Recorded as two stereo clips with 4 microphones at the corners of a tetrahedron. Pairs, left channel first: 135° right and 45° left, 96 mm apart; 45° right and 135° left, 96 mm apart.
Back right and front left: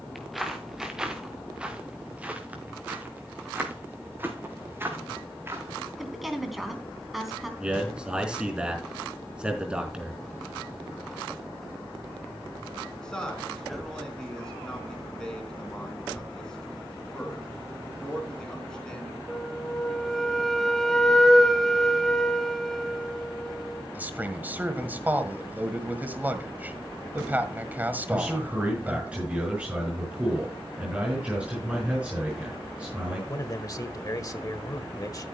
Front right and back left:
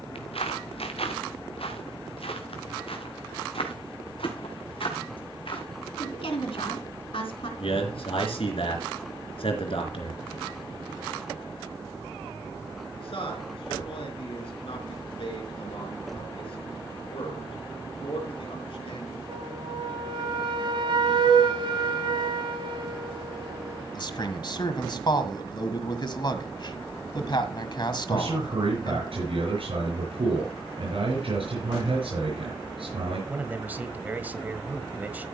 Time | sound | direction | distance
0.1 | footsteps | 45° right | 2 m
6.0 | a woman speaking | 45° right | 3.5 m
7.6 | a man speaking | 35° right | 3.5 m
13.0 | a man speaking | 55° right | 4.5 m
19.3 | a flute | 140° left | 1.6 m
23.9 | a man speaking | 25° right | 1.5 m
28.1 | a man speaking | 120° left | 6 m
33.3 | a man speaking | 160° right | 1.2 m